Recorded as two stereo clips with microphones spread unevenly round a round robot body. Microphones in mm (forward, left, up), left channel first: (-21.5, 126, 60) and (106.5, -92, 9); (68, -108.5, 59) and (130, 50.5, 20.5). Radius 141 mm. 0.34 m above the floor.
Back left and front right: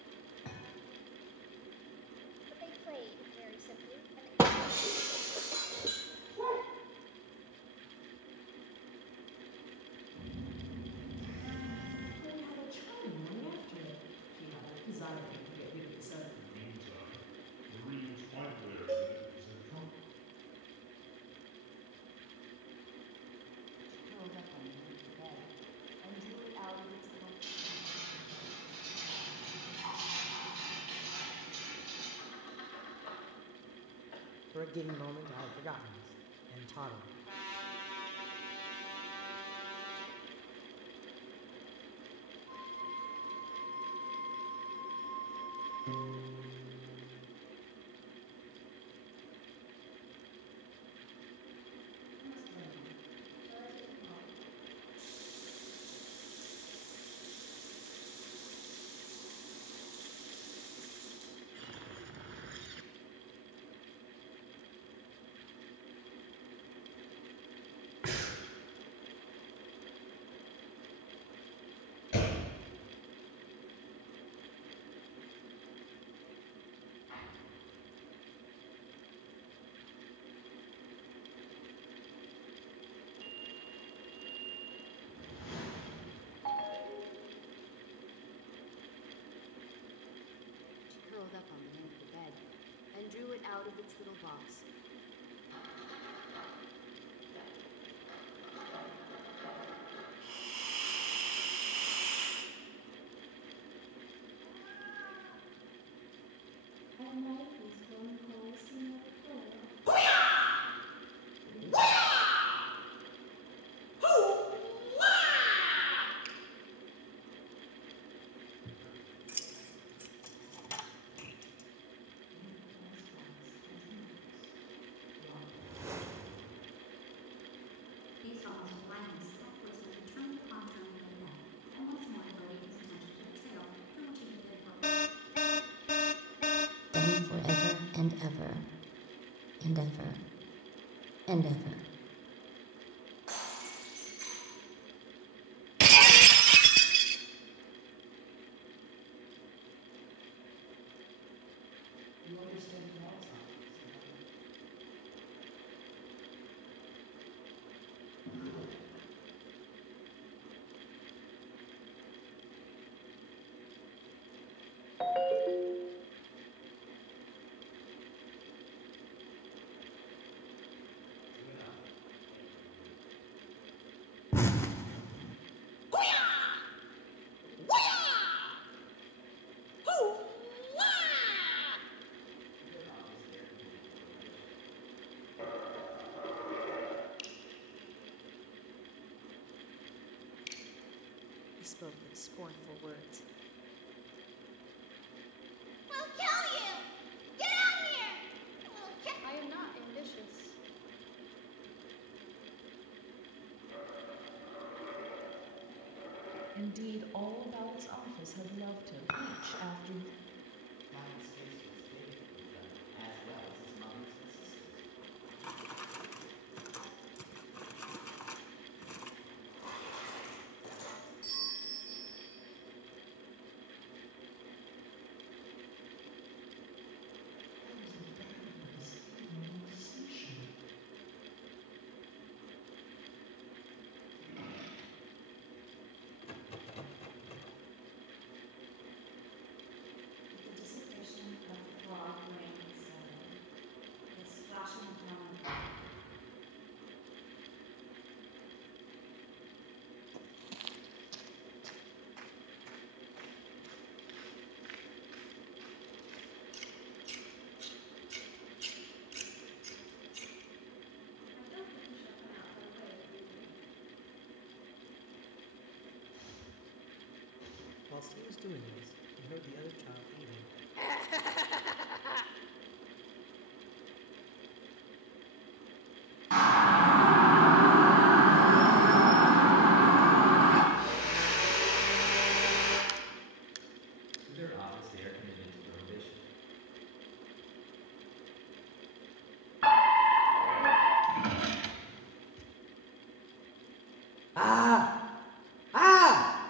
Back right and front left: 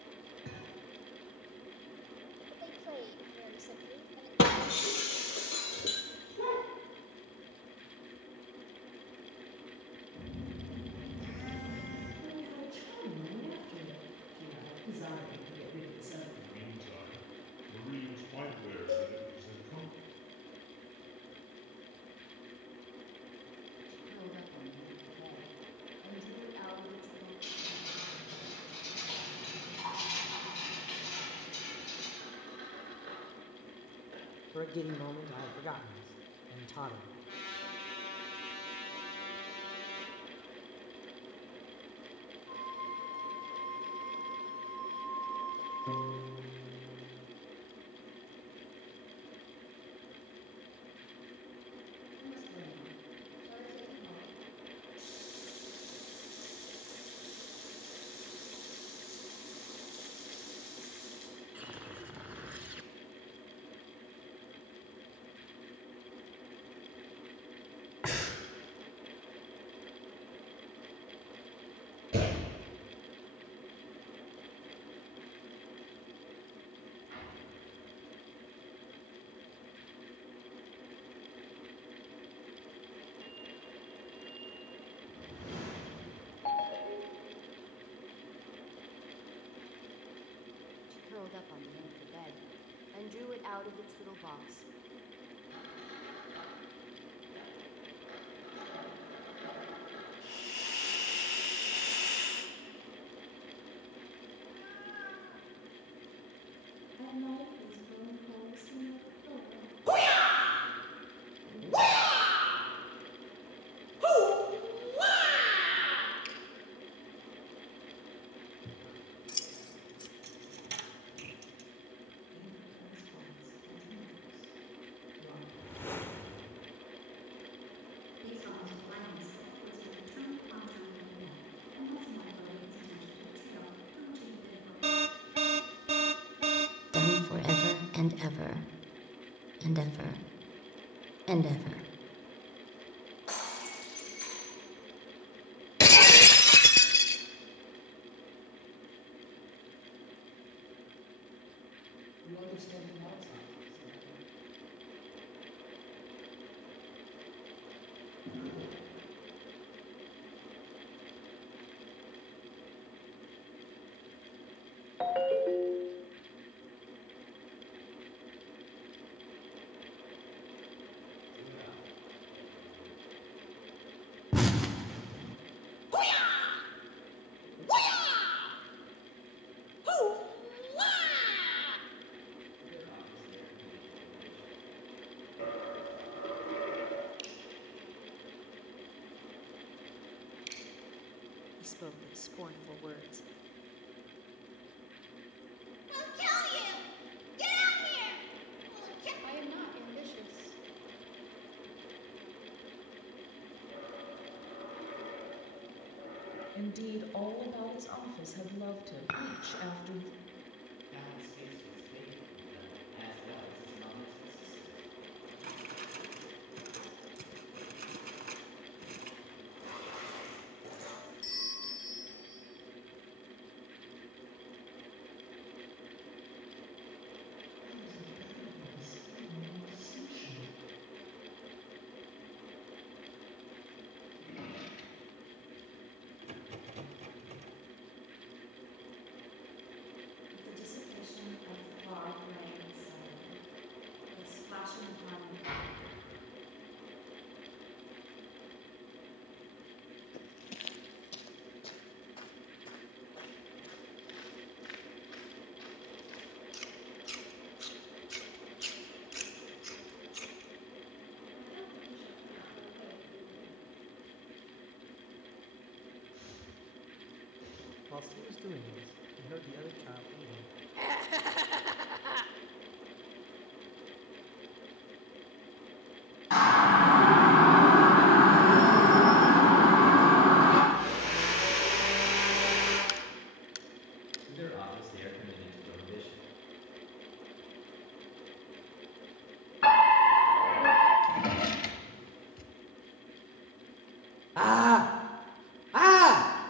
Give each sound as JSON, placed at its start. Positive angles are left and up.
{"t": 0.5, "sound": "a thud", "azimuth_deg": 105, "distance_m": 2.0}
{"t": 2.5, "sound": "a woman speaking", "azimuth_deg": 15, "distance_m": 1.5}
{"t": 4.4, "sound": "breaking glass", "azimuth_deg": -145, "distance_m": 1.6}
{"t": 10.2, "sound": "a phone buzzing", "azimuth_deg": -100, "distance_m": 9.0}
{"t": 12.2, "sound": "a woman speaking", "azimuth_deg": 140, "distance_m": 4.5}
{"t": 16.4, "sound": "a man speaking", "azimuth_deg": -95, "distance_m": 7.0}
{"t": 18.9, "sound": "a cowbell", "azimuth_deg": -140, "distance_m": 5.5}
{"t": 23.9, "sound": "a woman speaking", "azimuth_deg": -130, "distance_m": 2.5}
{"t": 27.4, "sound": "dripping", "azimuth_deg": -100, "distance_m": 9.5}
{"t": 32.2, "sound": "a squeak", "azimuth_deg": 125, "distance_m": 7.5}
{"t": 34.5, "sound": "a man speaking", "azimuth_deg": -50, "distance_m": 0.9}
{"t": 37.3, "sound": "a trumpet", "azimuth_deg": -155, "distance_m": 3.0}
{"t": 42.5, "sound": "a flute", "azimuth_deg": -130, "distance_m": 3.5}
{"t": 45.9, "sound": "a piano", "azimuth_deg": -30, "distance_m": 1.3}
{"t": 52.2, "sound": "a woman speaking", "azimuth_deg": -90, "distance_m": 8.5}
{"t": 55.0, "sound": "a running tap", "azimuth_deg": -90, "distance_m": 6.0}
{"t": 61.5, "sound": "a whoosh", "azimuth_deg": -15, "distance_m": 1.3}
{"t": 68.0, "sound": "breathing", "azimuth_deg": -30, "distance_m": 2.5}
{"t": 72.1, "sound": "a door slam", "azimuth_deg": 135, "distance_m": 5.0}
{"t": 77.1, "sound": "an explosion", "azimuth_deg": 135, "distance_m": 8.0}
{"t": 83.2, "sound": "an explosion", "azimuth_deg": -115, "distance_m": 2.5}
{"t": 85.1, "sound": "a whoosh", "azimuth_deg": 170, "distance_m": 3.5}
{"t": 86.5, "sound": "a ringtone", "azimuth_deg": -65, "distance_m": 1.8}
{"t": 90.9, "sound": "a woman speaking", "azimuth_deg": 120, "distance_m": 0.9}
{"t": 95.5, "sound": "a squeak", "azimuth_deg": -170, "distance_m": 5.0}
{"t": 100.2, "sound": "a hiss", "azimuth_deg": -95, "distance_m": 1.9}
{"t": 104.4, "sound": "a cat meowing", "azimuth_deg": -80, "distance_m": 4.5}
{"t": 107.0, "sound": "a woman speaking", "azimuth_deg": -135, "distance_m": 5.5}
{"t": 109.9, "sound": "a shout", "azimuth_deg": 145, "distance_m": 2.0}
{"t": 116.2, "sound": "a finger snap", "azimuth_deg": -65, "distance_m": 3.0}
{"t": 118.7, "sound": "scissors", "azimuth_deg": -60, "distance_m": 1.0}
{"t": 120.2, "sound": "a dropped coin", "azimuth_deg": 45, "distance_m": 1.0}
{"t": 122.3, "sound": "a woman speaking", "azimuth_deg": -105, "distance_m": 9.5}
{"t": 125.5, "sound": "a whoosh", "azimuth_deg": -20, "distance_m": 0.7}
{"t": 128.2, "sound": "a woman speaking", "azimuth_deg": 90, "distance_m": 4.5}
{"t": 134.8, "sound": "an alarm", "azimuth_deg": 55, "distance_m": 0.7}
{"t": 136.9, "sound": "a woman speaking", "azimuth_deg": -5, "distance_m": 1.2}
{"t": 143.3, "sound": "breaking glass", "azimuth_deg": -100, "distance_m": 9.5}
{"t": 145.8, "sound": "breaking glass", "azimuth_deg": -45, "distance_m": 0.8}
{"t": 152.2, "sound": "a man speaking", "azimuth_deg": -105, "distance_m": 6.5}
{"t": 158.2, "sound": "a drawer", "azimuth_deg": 160, "distance_m": 6.0}
{"t": 165.0, "sound": "a ringtone", "azimuth_deg": 10, "distance_m": 0.9}
{"t": 171.3, "sound": "a man speaking", "azimuth_deg": 105, "distance_m": 7.0}
{"t": 174.3, "sound": "an explosion", "azimuth_deg": 25, "distance_m": 0.9}
{"t": 175.9, "sound": "a shout", "azimuth_deg": -170, "distance_m": 0.9}
{"t": 182.6, "sound": "a man speaking", "azimuth_deg": 180, "distance_m": 6.0}
{"t": 185.4, "sound": "a dropped coin", "azimuth_deg": -160, "distance_m": 1.7}
{"t": 187.2, "sound": "dripping", "azimuth_deg": 60, "distance_m": 2.5}
{"t": 191.6, "sound": "a woman speaking", "azimuth_deg": -5, "distance_m": 0.9}
{"t": 195.9, "sound": "a shout", "azimuth_deg": -140, "distance_m": 1.8}
{"t": 199.2, "sound": "a woman speaking", "azimuth_deg": 65, "distance_m": 1.8}
{"t": 203.7, "sound": "a dropped coin", "azimuth_deg": 180, "distance_m": 4.0}
{"t": 206.6, "sound": "a woman speaking", "azimuth_deg": -100, "distance_m": 1.9}
{"t": 209.1, "sound": "dishes clattering", "azimuth_deg": -170, "distance_m": 1.3}
{"t": 210.9, "sound": "a man speaking", "azimuth_deg": -165, "distance_m": 5.0}
{"t": 215.0, "sound": "a drawer", "azimuth_deg": 40, "distance_m": 1.3}
{"t": 219.2, "sound": "a drawer", "azimuth_deg": 145, "distance_m": 6.5}
{"t": 221.2, "sound": "a bell", "azimuth_deg": -130, "distance_m": 4.5}
{"t": 227.6, "sound": "a man speaking", "azimuth_deg": 145, "distance_m": 9.5}
{"t": 234.2, "sound": "a drawer", "azimuth_deg": -75, "distance_m": 3.0}
{"t": 236.2, "sound": "a rattle", "azimuth_deg": 50, "distance_m": 1.0}
{"t": 240.3, "sound": "a woman speaking", "azimuth_deg": -125, "distance_m": 6.0}
{"t": 245.4, "sound": "an explosion", "azimuth_deg": -160, "distance_m": 5.0}
{"t": 250.1, "sound": "footsteps", "azimuth_deg": -95, "distance_m": 0.6}
{"t": 256.5, "sound": "chewing", "azimuth_deg": -10, "distance_m": 2.0}
{"t": 261.4, "sound": "a woman speaking", "azimuth_deg": 180, "distance_m": 5.0}
{"t": 266.1, "sound": "footsteps", "azimuth_deg": -155, "distance_m": 4.5}
{"t": 267.9, "sound": "a man speaking", "azimuth_deg": 90, "distance_m": 0.9}
{"t": 270.8, "sound": "laughter", "azimuth_deg": 35, "distance_m": 0.9}
{"t": 276.3, "sound": "a siren", "azimuth_deg": -110, "distance_m": 4.5}
{"t": 280.7, "sound": "a blender", "azimuth_deg": -175, "distance_m": 3.5}
{"t": 282.9, "sound": "a crack", "azimuth_deg": -85, "distance_m": 0.8}
{"t": 284.3, "sound": "a man speaking", "azimuth_deg": -110, "distance_m": 6.0}
{"t": 289.6, "sound": "a fire alarm", "azimuth_deg": -100, "distance_m": 8.0}
{"t": 291.0, "sound": "a drawer", "azimuth_deg": -70, "distance_m": 1.4}
{"t": 294.4, "sound": "a scream", "azimuth_deg": 25, "distance_m": 1.5}